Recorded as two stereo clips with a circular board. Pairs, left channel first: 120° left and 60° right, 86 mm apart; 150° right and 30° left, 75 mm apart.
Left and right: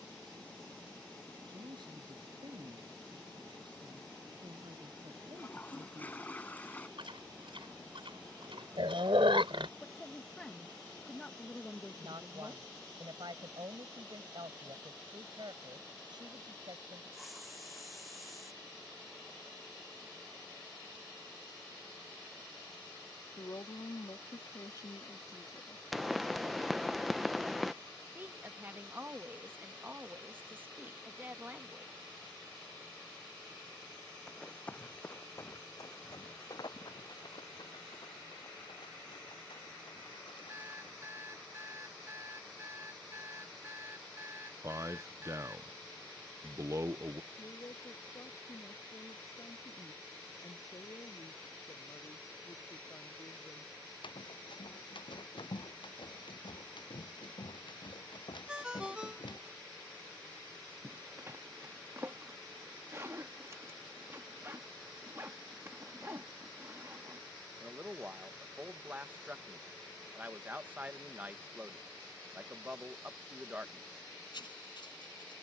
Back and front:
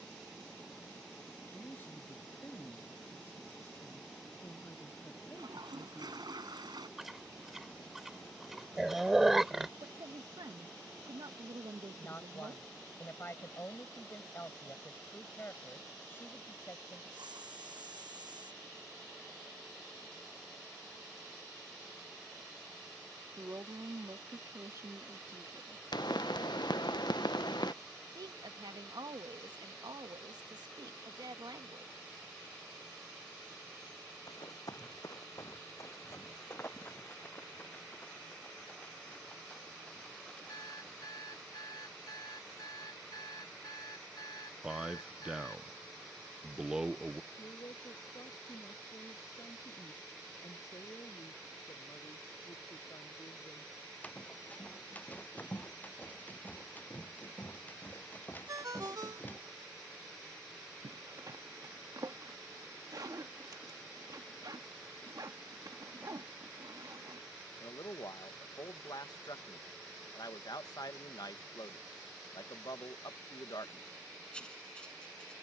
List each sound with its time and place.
1.5 s a woman speaking: 90° right
5.3 s a toilet flushing: 50° left
7.0 s chewing: 55° right
9.8 s a woman speaking: 40° left
12.0 s a woman speaking: 90° right
17.1 s a hiss: 30° left
23.4 s a woman speaking: 75° left
25.9 s a pop: 150° right
28.1 s a woman speaking: 5° left
34.3 s running footsteps: 155° right; by 41.4 s 130° left
40.5 s an alarm clock: 120° right
44.6 s a man speaking: 45° right
47.3 s a woman speaking: 170° left
54.0 s running footsteps: 140° left; by 59.4 s 145° left
58.5 s a ringtone: 15° left
60.8 s a zipper: straight ahead
67.6 s a man speaking: 130° right
74.3 s writing: 135° left